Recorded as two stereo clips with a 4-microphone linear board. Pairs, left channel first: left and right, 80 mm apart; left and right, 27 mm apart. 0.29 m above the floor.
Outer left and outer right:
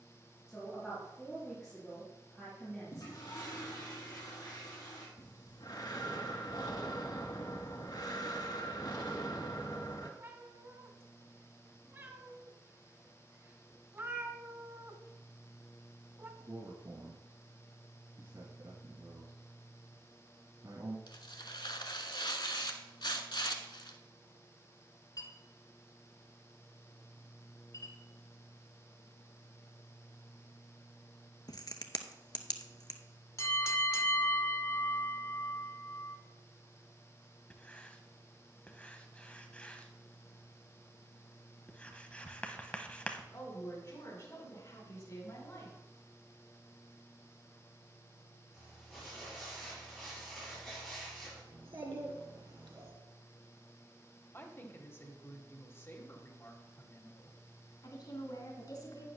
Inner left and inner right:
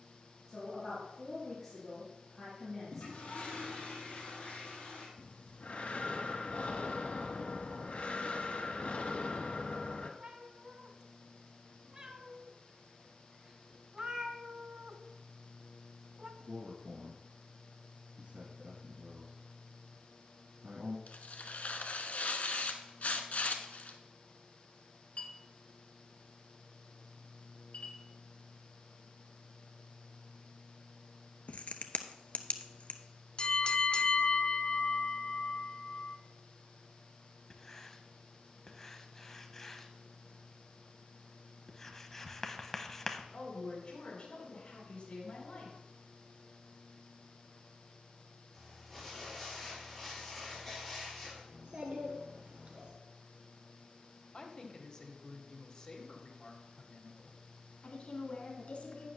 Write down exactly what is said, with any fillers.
So about four weeks ago, I commenced. Chloroform. He said it doesn't grow. I own. Oh, Lord George, don't you happy you saved my life? I do. I think it is a good deal safer remark to come in. I became aware of a disappearing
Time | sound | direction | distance
0.5 | a woman speaking | centre (ahead or behind) | 4 m
2.9 | a toilet flushing | 55° left (ahead or behind) | 3.5 m
5.2 | breathing | 60° left (ahead or behind) | 1.0 m
10.2 | a cat meowing | 35° right (ahead or behind) | 1.2 m
16.4 | a man speaking | 45° right (ahead or behind) | 2.5 m
21.1 | tearing paper | 75° left (ahead or behind) | 0.9 m
25.2 | a clink | 50° left (ahead or behind) | 2.5 m
31.5 | a crack | 60° left (ahead or behind) | 0.7 m
33.4 | a bell | 40° left (ahead or behind) | 0.6 m
37.5 | writing | 15° left (ahead or behind) | 0.8 m
43.3 | a woman speaking | 35° left (ahead or behind) | 5 m
48.5 | crumpling | centre (ahead or behind) | 5 m
51.5 | a child speaking | 75° right (ahead or behind) | 3 m
54.3 | a woman speaking | 30° left (ahead or behind) | 1.3 m
57.8 | a woman speaking | 60° left (ahead or behind) | 2.5 m